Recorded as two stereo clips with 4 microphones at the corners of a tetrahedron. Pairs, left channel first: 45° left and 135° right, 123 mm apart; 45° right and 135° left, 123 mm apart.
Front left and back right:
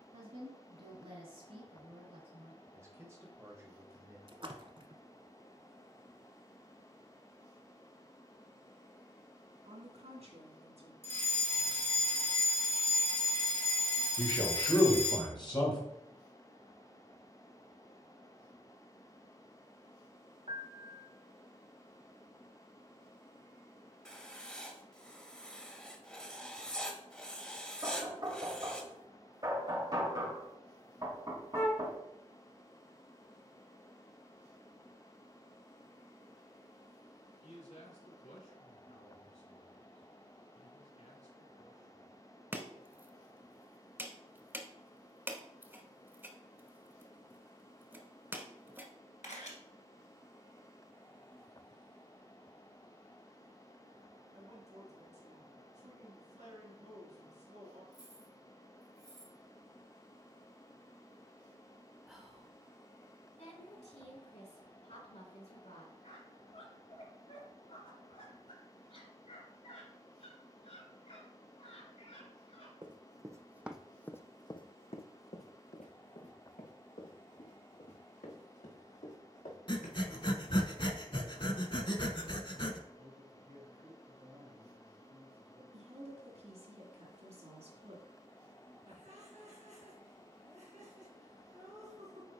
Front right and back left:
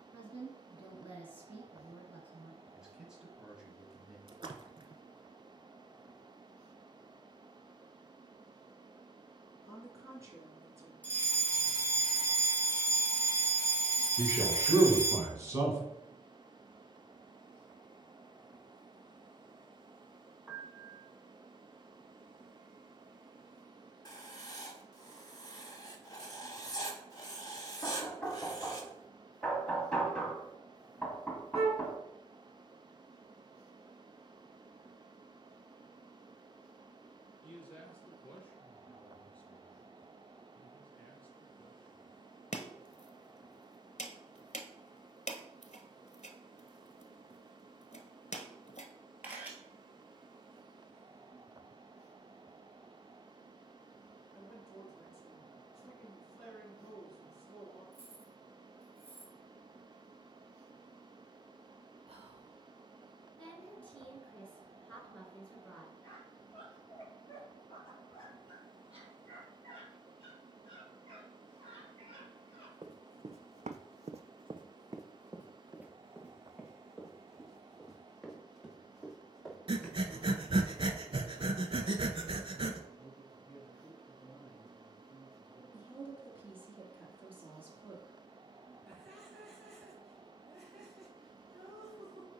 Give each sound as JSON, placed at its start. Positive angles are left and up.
{"t": 0.1, "sound": "a woman speaking", "azimuth_deg": -155, "distance_m": 2.0}
{"t": 2.7, "sound": "a man speaking", "azimuth_deg": -150, "distance_m": 1.0}
{"t": 4.3, "sound": "a splash", "azimuth_deg": 180, "distance_m": 0.7}
{"t": 9.7, "sound": "a woman speaking", "azimuth_deg": -160, "distance_m": 2.5}
{"t": 11.0, "sound": "a fire alarm", "azimuth_deg": 10, "distance_m": 2.0}
{"t": 14.2, "sound": "a man speaking", "azimuth_deg": 80, "distance_m": 2.0}
{"t": 20.5, "sound": "a piano", "azimuth_deg": -150, "distance_m": 0.8}
{"t": 24.1, "sound": "writing", "azimuth_deg": -35, "distance_m": 1.0}
{"t": 27.8, "sound": "knocking", "azimuth_deg": -120, "distance_m": 1.3}
{"t": 31.5, "sound": "a flute", "azimuth_deg": 110, "distance_m": 0.9}
{"t": 37.4, "sound": "a man speaking", "azimuth_deg": 30, "distance_m": 2.5}
{"t": 42.5, "sound": "chopping", "azimuth_deg": -65, "distance_m": 0.9}
{"t": 49.2, "sound": "a camera shutter", "azimuth_deg": 60, "distance_m": 1.7}
{"t": 54.3, "sound": "a man speaking", "azimuth_deg": -135, "distance_m": 3.5}
{"t": 57.9, "sound": "keys jangling", "azimuth_deg": -155, "distance_m": 3.0}
{"t": 62.1, "sound": "whispering", "azimuth_deg": 140, "distance_m": 1.8}
{"t": 63.4, "sound": "a woman speaking", "azimuth_deg": 35, "distance_m": 3.0}
{"t": 66.0, "sound": "a squeak", "azimuth_deg": 20, "distance_m": 2.5}
{"t": 72.8, "sound": "running footsteps", "azimuth_deg": 175, "distance_m": 0.8}
{"t": 79.7, "sound": "breathing", "azimuth_deg": 90, "distance_m": 0.7}
{"t": 83.0, "sound": "a man speaking", "azimuth_deg": -135, "distance_m": 2.5}
{"t": 85.7, "sound": "a woman speaking", "azimuth_deg": -155, "distance_m": 2.5}
{"t": 88.9, "sound": "laughter", "azimuth_deg": -135, "distance_m": 3.5}